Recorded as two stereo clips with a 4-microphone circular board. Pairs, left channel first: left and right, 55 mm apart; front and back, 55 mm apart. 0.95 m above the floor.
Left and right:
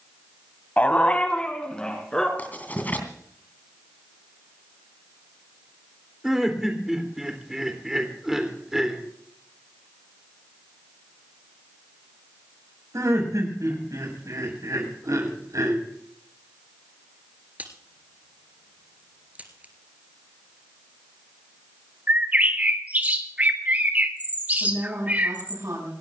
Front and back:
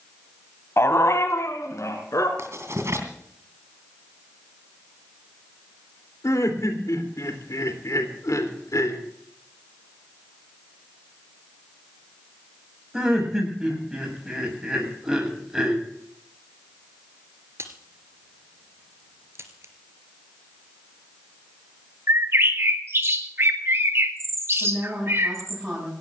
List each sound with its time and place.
0.8 s a dog barking: 30° left, 1.8 m; by 2.3 s 15° left, 4 m
2.4 s writing: 150° left, 3 m
6.2 s laughter: 10° right, 3.5 m
12.9 s laughter: 100° right, 6.5 m
17.6 s a crack: 150° right, 2.5 m
22.1 s a bird: 145° right, 1.8 m
24.6 s a woman speaking: 100° right, 7 m